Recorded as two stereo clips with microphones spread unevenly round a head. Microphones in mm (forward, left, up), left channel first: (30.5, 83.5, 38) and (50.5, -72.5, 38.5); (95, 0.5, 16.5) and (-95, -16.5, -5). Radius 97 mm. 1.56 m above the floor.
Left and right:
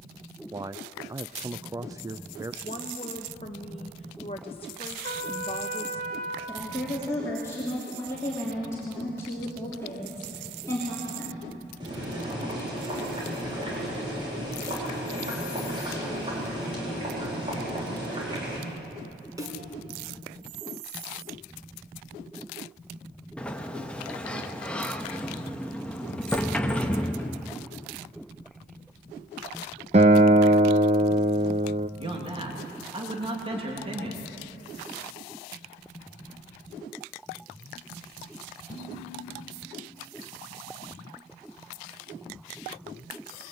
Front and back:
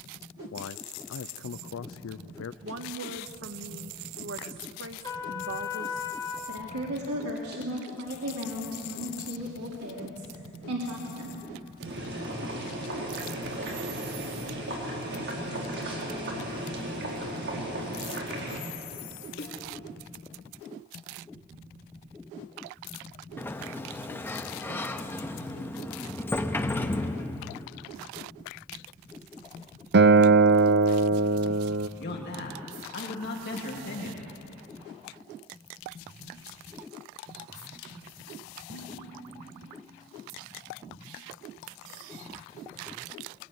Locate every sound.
0.5 s a man speaking: 10° right, 0.5 m
2.6 s a woman speaking: 160° left, 1.3 m
5.0 s a trumpet: 65° right, 2.5 m
6.5 s a woman speaking: 175° left, 3 m
11.8 s boiling: 150° right, 4 m
19.4 s a snare drum: 15° right, 4 m
23.4 s a sliding door: 30° left, 0.8 m
29.9 s a guitar: 140° right, 0.6 m
32.0 s a man speaking: 30° right, 3 m
38.7 s dishes clattering: 135° right, 6 m